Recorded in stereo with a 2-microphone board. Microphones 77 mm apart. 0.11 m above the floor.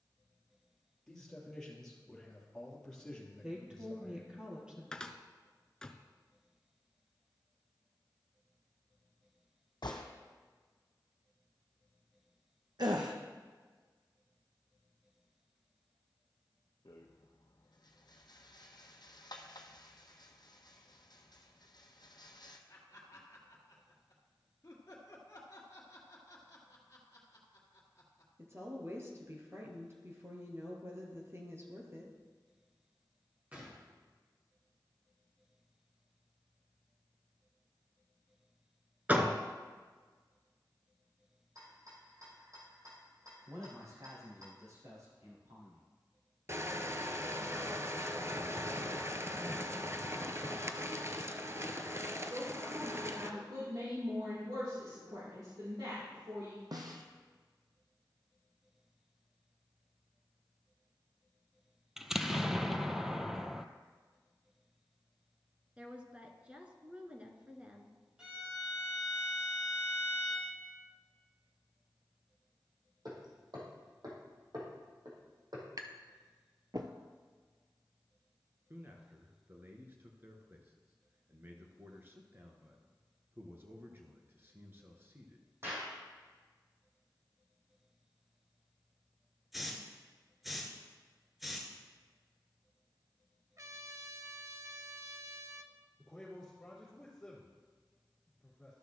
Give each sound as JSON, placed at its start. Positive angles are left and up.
{"t": 1.1, "sound": "a man speaking", "side_deg": 10, "distance_m": 3.0}
{"t": 3.4, "sound": "a woman speaking", "side_deg": -10, "distance_m": 3.0}
{"t": 4.9, "sound": "a cupboard door", "side_deg": 10, "distance_m": 0.7}
{"t": 9.8, "sound": "a gunshot", "side_deg": 75, "distance_m": 1.6}
{"t": 12.8, "sound": "a gasp", "side_deg": -70, "distance_m": 1.2}
{"t": 16.9, "sound": "a rattle", "side_deg": 65, "distance_m": 1.1}
{"t": 22.7, "sound": "laughter", "side_deg": 40, "distance_m": 1.6}
{"t": 28.4, "sound": "a woman speaking", "side_deg": -35, "distance_m": 1.9}
{"t": 33.5, "sound": "a gunshot", "side_deg": -20, "distance_m": 3.0}
{"t": 39.1, "sound": "a door slam", "side_deg": -20, "distance_m": 0.8}
{"t": 41.5, "sound": "a rattle", "side_deg": -45, "distance_m": 3.0}
{"t": 43.5, "sound": "a man speaking", "side_deg": -40, "distance_m": 4.0}
{"t": 46.5, "sound": "crushing", "side_deg": -40, "distance_m": 0.6}
{"t": 52.3, "sound": "a woman speaking", "side_deg": -70, "distance_m": 4.5}
{"t": 56.7, "sound": "a snare drum", "side_deg": -60, "distance_m": 1.3}
{"t": 62.0, "sound": "an explosion", "side_deg": -5, "distance_m": 0.5}
{"t": 65.8, "sound": "a woman speaking", "side_deg": -15, "distance_m": 1.1}
{"t": 68.2, "sound": "a violin", "side_deg": -10, "distance_m": 2.0}
{"t": 73.0, "sound": "hammering", "side_deg": -55, "distance_m": 2.5}
{"t": 75.8, "sound": "tapping", "side_deg": -55, "distance_m": 0.8}
{"t": 78.7, "sound": "a man speaking", "side_deg": -30, "distance_m": 1.3}
{"t": 85.6, "sound": "a clap", "side_deg": -35, "distance_m": 4.0}
{"t": 89.5, "sound": "a hiss", "side_deg": 0, "distance_m": 1.8}
{"t": 93.6, "sound": "a trumpet", "side_deg": -45, "distance_m": 0.6}
{"t": 96.0, "sound": "a man speaking", "side_deg": 10, "distance_m": 3.0}